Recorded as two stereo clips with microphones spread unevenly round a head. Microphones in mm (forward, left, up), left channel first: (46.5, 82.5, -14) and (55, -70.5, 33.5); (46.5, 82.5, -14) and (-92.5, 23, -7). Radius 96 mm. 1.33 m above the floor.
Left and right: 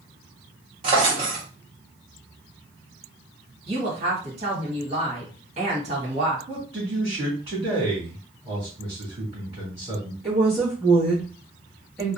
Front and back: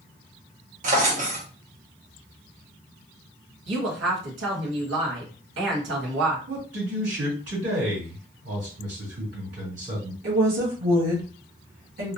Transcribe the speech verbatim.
You will have to tell him you lied, and tell him why. What did you shoot today? Asked Missus Hoopington suddenly. It was of wood, and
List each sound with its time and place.
0.8 s a drawer: 125° right, 0.9 m
3.7 s a woman speaking: 145° right, 1.7 m
6.5 s a man speaking: 160° right, 2.5 m
10.2 s a woman speaking: 175° left, 1.9 m